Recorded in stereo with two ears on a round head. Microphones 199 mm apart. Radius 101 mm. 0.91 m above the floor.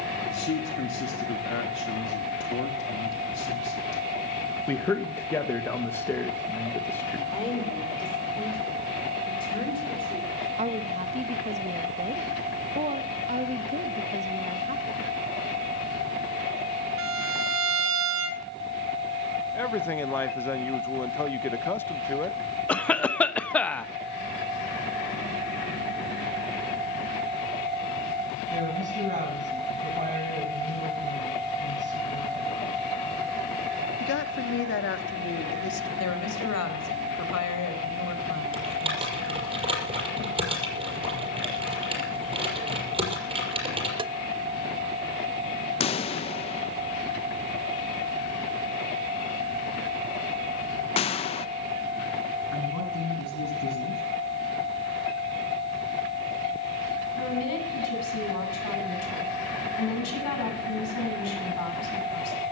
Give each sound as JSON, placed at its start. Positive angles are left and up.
{"t": 0.3, "sound": "a man speaking", "side_deg": 55, "distance_m": 1.7}
{"t": 4.7, "sound": "a man speaking", "side_deg": 10, "distance_m": 1.1}
{"t": 7.3, "sound": "a woman speaking", "side_deg": 25, "distance_m": 3.5}
{"t": 10.6, "sound": "a woman speaking", "side_deg": -30, "distance_m": 1.3}
{"t": 17.0, "sound": "a violin", "side_deg": -60, "distance_m": 2.0}
{"t": 19.5, "sound": "a man speaking", "side_deg": 10, "distance_m": 0.6}
{"t": 22.7, "sound": "a cough", "side_deg": 5, "distance_m": 0.8}
{"t": 28.5, "sound": "a woman speaking", "side_deg": -35, "distance_m": 6.0}
{"t": 34.0, "sound": "a woman speaking", "side_deg": 50, "distance_m": 1.4}
{"t": 36.0, "sound": "a woman speaking", "side_deg": 85, "distance_m": 4.0}
{"t": 38.5, "sound": "typing on a keyboard", "side_deg": -25, "distance_m": 6.0}
{"t": 44.0, "sound": "tapping", "side_deg": -25, "distance_m": 0.7}
{"t": 45.8, "sound": "a pop", "side_deg": 25, "distance_m": 0.8}
{"t": 52.5, "sound": "a man speaking", "side_deg": 85, "distance_m": 9.0}
{"t": 57.2, "sound": "a woman speaking", "side_deg": 85, "distance_m": 9.5}